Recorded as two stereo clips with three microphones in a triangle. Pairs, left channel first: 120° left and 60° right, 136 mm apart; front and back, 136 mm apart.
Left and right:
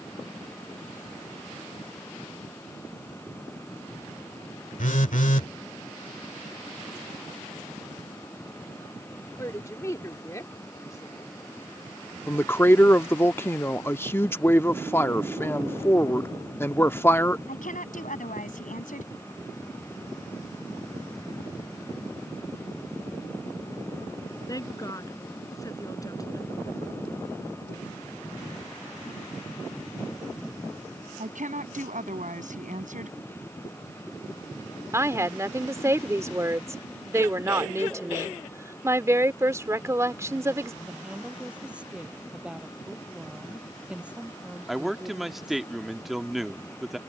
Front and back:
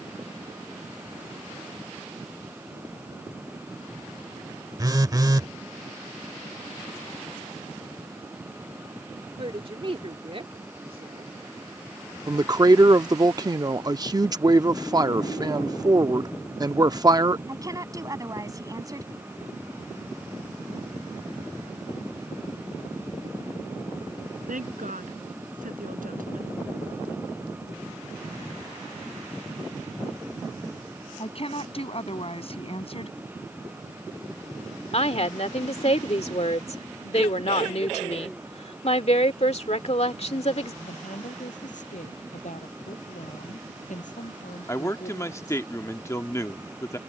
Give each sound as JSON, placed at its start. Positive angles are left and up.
{"t": 4.8, "sound": "a phone buzzing", "azimuth_deg": 120}
{"t": 9.4, "sound": "a woman speaking", "azimuth_deg": 175}
{"t": 12.3, "sound": "a woman speaking", "azimuth_deg": 175}
{"t": 17.5, "sound": "a woman speaking", "azimuth_deg": 115}
{"t": 24.5, "sound": "a woman speaking", "azimuth_deg": -175}
{"t": 31.2, "sound": "a woman speaking", "azimuth_deg": -45}
{"t": 34.9, "sound": "a woman speaking", "azimuth_deg": 5}
{"t": 40.8, "sound": "a woman speaking", "azimuth_deg": 20}
{"t": 44.7, "sound": "a man speaking", "azimuth_deg": 25}